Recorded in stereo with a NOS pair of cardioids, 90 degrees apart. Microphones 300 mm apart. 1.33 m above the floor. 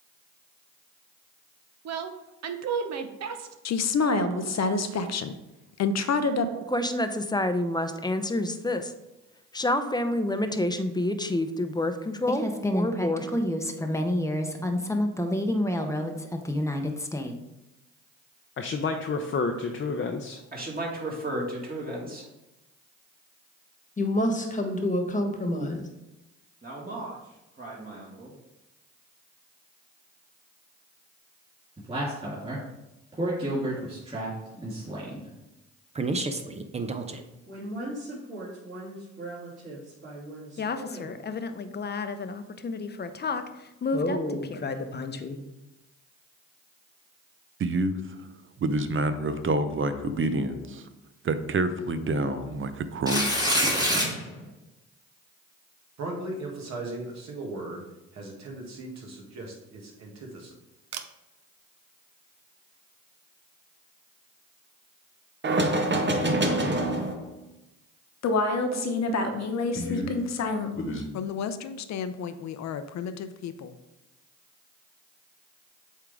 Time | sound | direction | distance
1.9 | a woman speaking | 60° right | 0.9 m
3.6 | a woman speaking | 65° left | 0.6 m
6.6 | a woman speaking | 15° left | 0.6 m
12.3 | a woman speaking | 10° left | 0.7 m
18.6 | a man speaking | 40° left | 0.6 m
20.5 | a man speaking | 30° right | 2.5 m
24.0 | a woman speaking | 25° left | 1.3 m
26.6 | a man speaking | 30° right | 1.8 m
31.8 | a man speaking | 20° right | 3 m
36.0 | a woman speaking | 20° right | 0.6 m
37.5 | a woman speaking | 40° right | 3 m
40.6 | a woman speaking | 35° left | 0.7 m
43.9 | a man speaking | 35° left | 0.8 m
47.6 | a man speaking | 40° right | 0.6 m
53.1 | tearing paper | 15° right | 1.7 m
56.0 | a man speaking | 65° right | 2 m
60.9 | a camera shutter | 60° right | 0.7 m
65.4 | knocking | 40° right | 0.9 m
68.2 | a woman speaking | 60° left | 1.0 m
69.8 | a man speaking | 40° left | 1.2 m
71.1 | a woman speaking | 70° left | 0.6 m